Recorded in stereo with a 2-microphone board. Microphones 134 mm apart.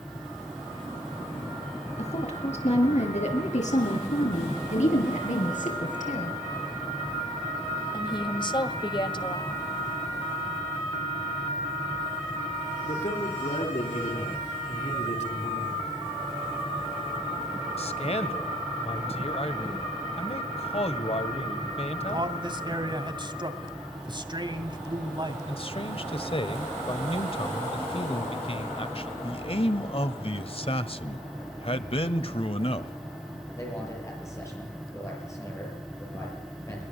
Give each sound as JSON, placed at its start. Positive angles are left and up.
{"t": 2.0, "sound": "a woman speaking", "side_deg": 55, "distance_m": 7.0}
{"t": 7.9, "sound": "a woman speaking", "side_deg": 35, "distance_m": 1.8}
{"t": 12.8, "sound": "a man speaking", "side_deg": 65, "distance_m": 4.0}
{"t": 17.8, "sound": "a man speaking", "side_deg": 50, "distance_m": 1.9}
{"t": 22.0, "sound": "a man speaking", "side_deg": -35, "distance_m": 2.5}
{"t": 25.5, "sound": "a man speaking", "side_deg": 45, "distance_m": 1.2}
{"t": 29.2, "sound": "a man speaking", "side_deg": 45, "distance_m": 1.2}
{"t": 33.6, "sound": "a man speaking", "side_deg": 20, "distance_m": 8.0}